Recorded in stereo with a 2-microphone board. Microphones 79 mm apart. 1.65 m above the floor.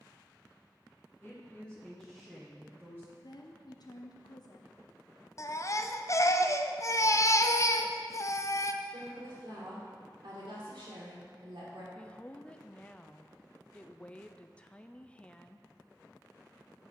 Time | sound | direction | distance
1.2 | a woman speaking | 25° left (ahead or behind) | 1.2 m
3.2 | a woman speaking | 55° left (ahead or behind) | 0.8 m
5.4 | a baby crying | 40° left (ahead or behind) | 0.5 m
8.8 | a woman speaking | 85° right | 2.5 m
11.9 | a woman speaking | 15° left (ahead or behind) | 0.5 m